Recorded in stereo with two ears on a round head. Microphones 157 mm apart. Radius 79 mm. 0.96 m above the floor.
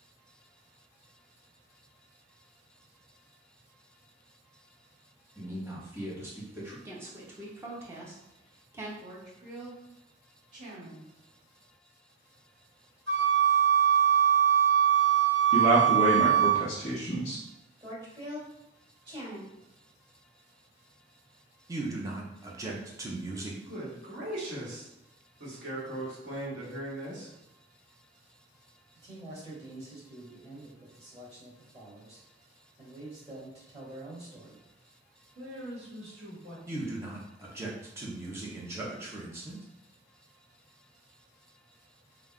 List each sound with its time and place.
5.3 s a man speaking: 15° right (ahead or behind), 1.4 m
6.8 s a woman speaking: 15° right (ahead or behind), 0.7 m
9.0 s a woman speaking: 60° right (ahead or behind), 1.6 m
13.1 s a flute: 60° right (ahead or behind), 2.0 m
15.5 s a man speaking: 45° left (ahead or behind), 1.0 m
17.8 s a woman speaking: 40° right (ahead or behind), 2.0 m
21.7 s a man speaking: 20° right (ahead or behind), 0.5 m
23.7 s a man speaking: 75° right (ahead or behind), 1.4 m
28.9 s a man speaking: 40° right (ahead or behind), 2.0 m
35.4 s a woman speaking: 80° right, 1.5 m
36.7 s a man speaking: 15° right (ahead or behind), 0.6 m